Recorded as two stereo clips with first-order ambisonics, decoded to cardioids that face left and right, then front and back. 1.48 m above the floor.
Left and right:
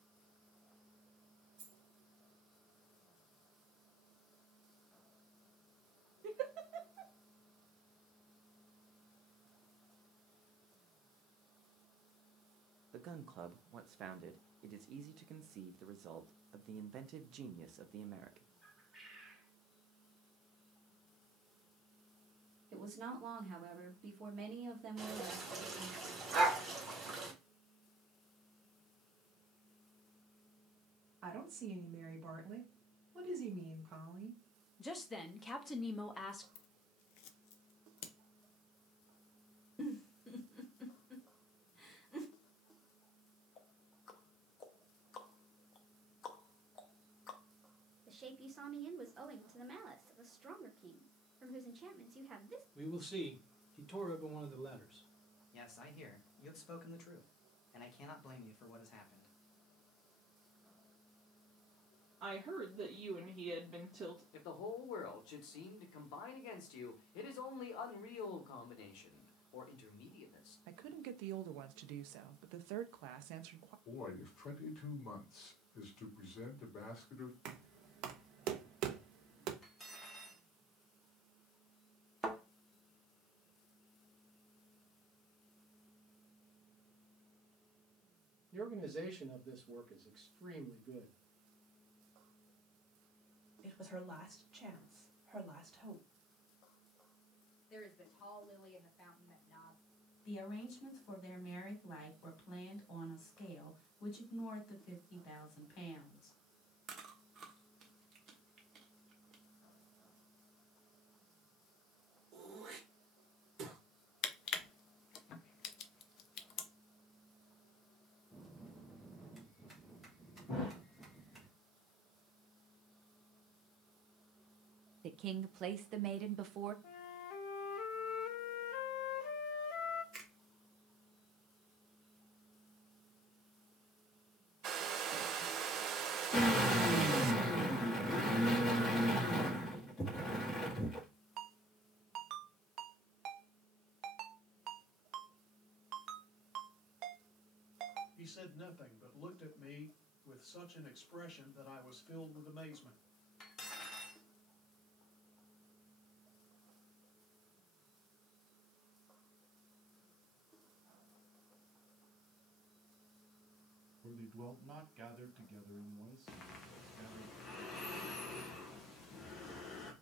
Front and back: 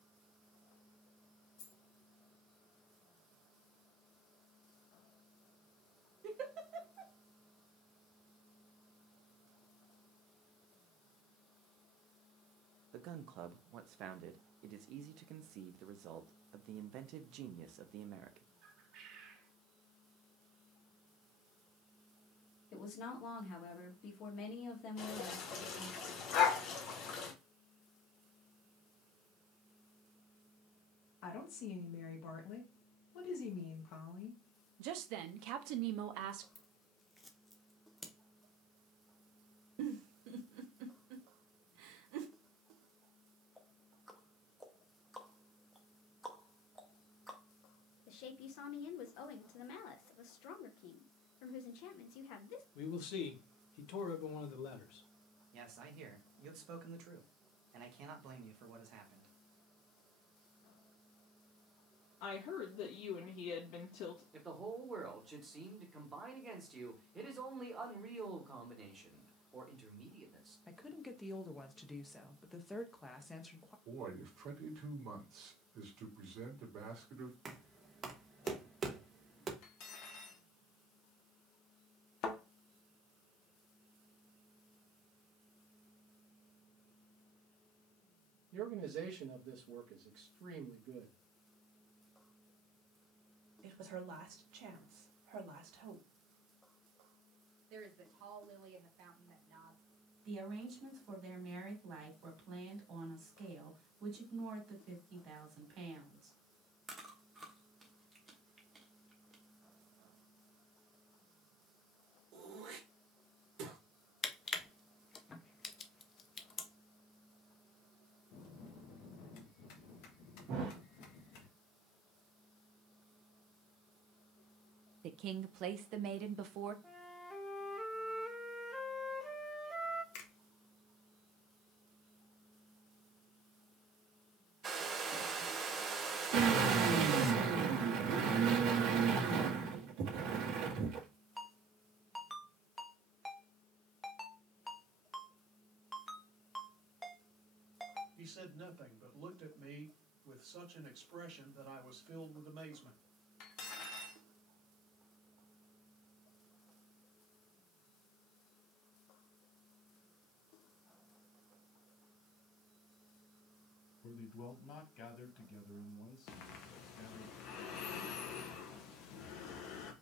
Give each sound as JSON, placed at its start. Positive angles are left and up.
{"t": 1.6, "sound": "a dropped coin", "azimuth_deg": -35, "distance_m": 2.5}
{"t": 6.2, "sound": "a giggle", "azimuth_deg": -130, "distance_m": 1.0}
{"t": 12.9, "sound": "a man speaking", "azimuth_deg": -140, "distance_m": 0.6}
{"t": 18.6, "sound": "a bird", "azimuth_deg": -165, "distance_m": 2.5}
{"t": 22.7, "sound": "a woman speaking", "azimuth_deg": -40, "distance_m": 1.6}
{"t": 25.0, "sound": "dripping", "azimuth_deg": -20, "distance_m": 1.5}
{"t": 26.3, "sound": "a dog barking", "azimuth_deg": -20, "distance_m": 2.5}
{"t": 31.2, "sound": "a woman speaking", "azimuth_deg": -30, "distance_m": 1.4}
{"t": 34.8, "sound": "a woman speaking", "azimuth_deg": 165, "distance_m": 0.8}
{"t": 36.5, "sound": "scissors", "azimuth_deg": 85, "distance_m": 0.7}
{"t": 39.8, "sound": "a giggle", "azimuth_deg": 175, "distance_m": 1.2}
{"t": 43.6, "sound": "ticking", "azimuth_deg": 90, "distance_m": 0.9}
{"t": 48.1, "sound": "a woman speaking", "azimuth_deg": -15, "distance_m": 1.2}
{"t": 52.8, "sound": "a man speaking", "azimuth_deg": 5, "distance_m": 1.4}
{"t": 55.5, "sound": "a man speaking", "azimuth_deg": 145, "distance_m": 1.5}
{"t": 62.2, "sound": "a woman speaking", "azimuth_deg": -20, "distance_m": 1.8}
{"t": 64.3, "sound": "a man speaking", "azimuth_deg": 105, "distance_m": 1.6}
{"t": 70.7, "sound": "a woman speaking", "azimuth_deg": -80, "distance_m": 0.8}
{"t": 73.8, "sound": "a man speaking", "azimuth_deg": 140, "distance_m": 2.5}
{"t": 77.5, "sound": "knocking", "azimuth_deg": -115, "distance_m": 0.9}
{"t": 79.6, "sound": "cutlery clinking", "azimuth_deg": 20, "distance_m": 1.7}
{"t": 82.2, "sound": "a thud", "azimuth_deg": -15, "distance_m": 1.1}
{"t": 88.5, "sound": "a man speaking", "azimuth_deg": -170, "distance_m": 1.4}
{"t": 93.6, "sound": "a woman speaking", "azimuth_deg": -175, "distance_m": 2.0}
{"t": 97.7, "sound": "a woman speaking", "azimuth_deg": 155, "distance_m": 1.6}
{"t": 100.2, "sound": "a woman speaking", "azimuth_deg": 135, "distance_m": 2.5}
{"t": 106.9, "sound": "chewing", "azimuth_deg": -115, "distance_m": 1.1}
{"t": 112.3, "sound": "throat clearing", "azimuth_deg": -145, "distance_m": 1.6}
{"t": 114.2, "sound": "crushing", "azimuth_deg": 65, "distance_m": 0.5}
{"t": 118.3, "sound": "a bell", "azimuth_deg": 5, "distance_m": 1.6}
{"t": 120.5, "sound": "a thud", "azimuth_deg": 150, "distance_m": 3.0}
{"t": 125.0, "sound": "a woman speaking", "azimuth_deg": -140, "distance_m": 0.7}
{"t": 126.8, "sound": "a flute", "azimuth_deg": 90, "distance_m": 0.8}
{"t": 130.1, "sound": "a finger snap", "azimuth_deg": -10, "distance_m": 1.2}
{"t": 134.6, "sound": "a hair dryer", "azimuth_deg": -120, "distance_m": 0.6}
{"t": 136.3, "sound": "a drill", "azimuth_deg": 165, "distance_m": 1.9}
{"t": 141.4, "sound": "a ringtone", "azimuth_deg": -85, "distance_m": 0.5}
{"t": 148.2, "sound": "a man speaking", "azimuth_deg": 150, "distance_m": 2.5}
{"t": 153.4, "sound": "cutlery clinking", "azimuth_deg": 25, "distance_m": 1.2}
{"t": 164.0, "sound": "a man speaking", "azimuth_deg": -35, "distance_m": 2.5}
{"t": 166.3, "sound": "breathing", "azimuth_deg": 25, "distance_m": 1.1}